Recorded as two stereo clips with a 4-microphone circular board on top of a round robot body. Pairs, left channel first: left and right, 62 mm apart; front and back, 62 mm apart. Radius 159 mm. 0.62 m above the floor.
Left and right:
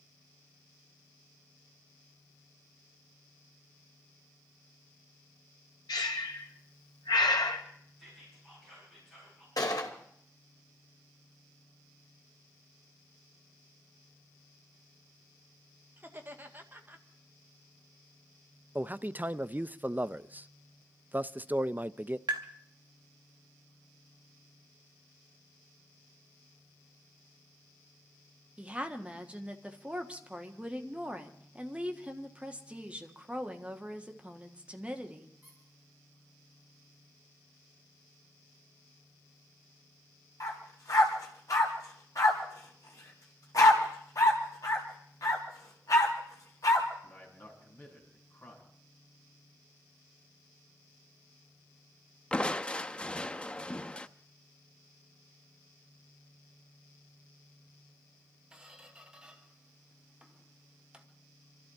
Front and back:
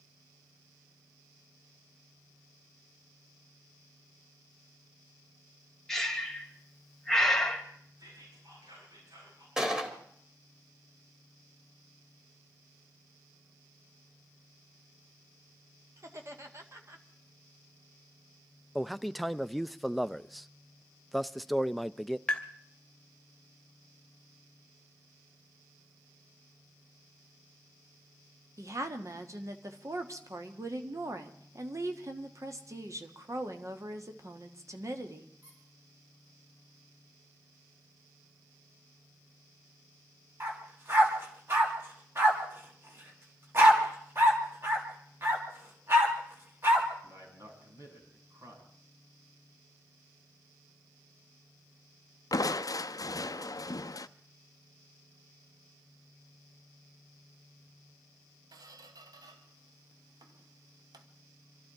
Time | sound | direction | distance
5.9 | breathing | 85° left | 1.2 m
8.0 | whispering | 175° left | 7.5 m
9.6 | a gunshot | 100° left | 2.5 m
16.0 | laughter | 145° right | 2 m
18.8 | a man speaking | 90° right | 0.6 m
22.3 | tapping | 75° right | 0.7 m
28.6 | a woman speaking | 160° right | 1.7 m
35.4 | a squeak | straight behind | 4.5 m
40.4 | a dog barking | 130° left | 2.5 m
47.0 | a man speaking | 140° left | 5.5 m
52.3 | crushing | 15° left | 0.5 m
58.5 | a squeak | 170° right | 1.1 m